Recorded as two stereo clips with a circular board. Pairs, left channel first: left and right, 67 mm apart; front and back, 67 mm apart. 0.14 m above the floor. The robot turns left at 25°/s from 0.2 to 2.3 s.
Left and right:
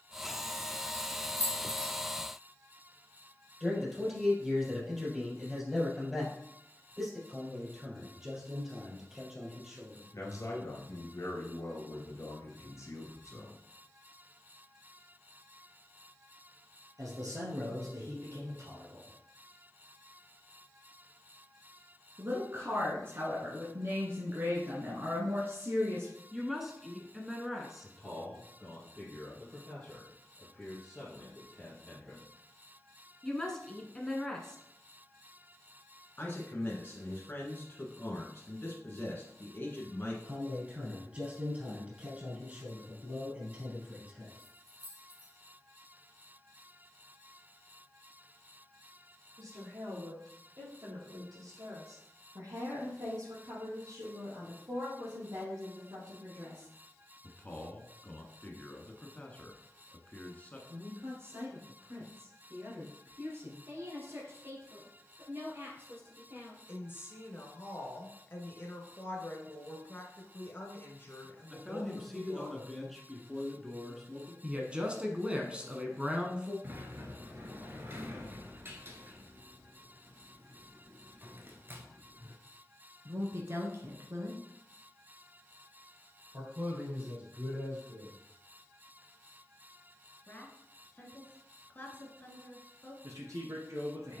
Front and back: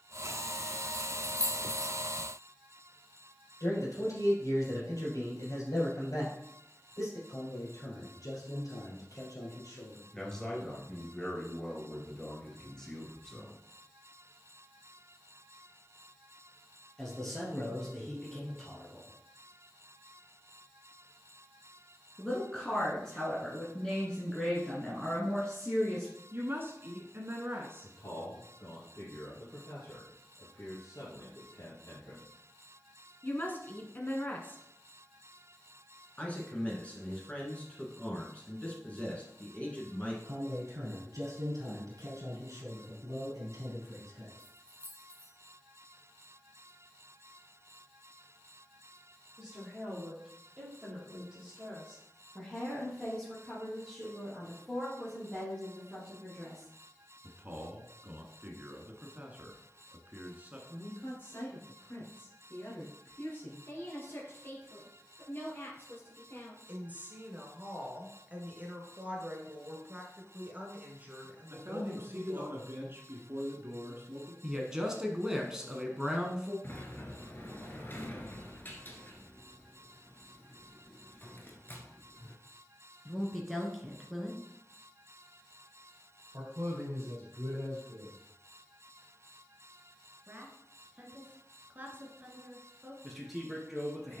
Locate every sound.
0.9 s keys jangling: 55° right, 1.7 m; by 1.9 s 80° right, 1.7 m
3.6 s a man speaking: straight ahead, 4 m
7.3 s a man speaking: 5° right, 3 m
10.1 s a man speaking: 75° left, 2.5 m
17.0 s a man speaking: 80° right, 2.5 m
22.2 s a woman speaking: 75° right, 1.6 m
26.3 s a woman speaking: 175° right, 1.3 m
27.8 s a man speaking: straight ahead, 3 m
33.2 s a woman speaking: 20° left, 1.3 m
36.2 s a man speaking: 55° left, 1.4 m
40.2 s a man speaking: 150° right, 3.5 m
44.4 s keys jangling: 70° right, 2.5 m
49.4 s a woman speaking: 100° right, 4 m
52.4 s a woman speaking: 80° right, 4 m
57.2 s a man speaking: 140° left, 1.2 m
60.7 s a woman speaking: 50° right, 3 m
63.6 s a woman speaking: 50° right, 3 m
66.7 s a woman speaking: 130° left, 1.6 m
71.5 s a man speaking: 175° left, 1.5 m
74.4 s a man speaking: 115° right, 1.1 m
76.6 s a sliding door: 45° right, 1.2 m
83.0 s a woman speaking: 90° right, 1.5 m
86.3 s a man speaking: 145° right, 4 m
90.3 s a woman speaking: 135° left, 1.7 m
93.0 s a man speaking: 90° right, 2.5 m